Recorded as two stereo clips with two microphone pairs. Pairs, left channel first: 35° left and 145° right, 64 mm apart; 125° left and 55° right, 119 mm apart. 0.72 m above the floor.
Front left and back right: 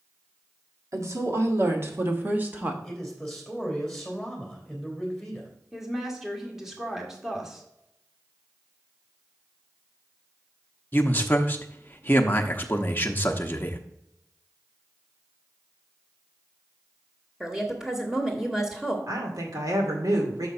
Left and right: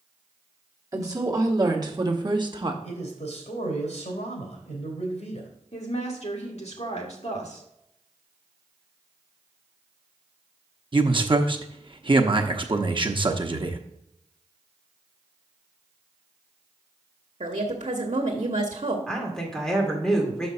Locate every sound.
0.9 s a woman speaking: 115° right, 1.8 m; by 2.7 s 80° right, 1.2 m
2.8 s a man speaking: 120° left, 3 m
5.7 s a woman speaking: 135° left, 2 m
10.9 s a man speaking: 20° right, 0.8 m
17.4 s a woman speaking: 60° right, 1.3 m
19.1 s a woman speaking: 150° right, 2 m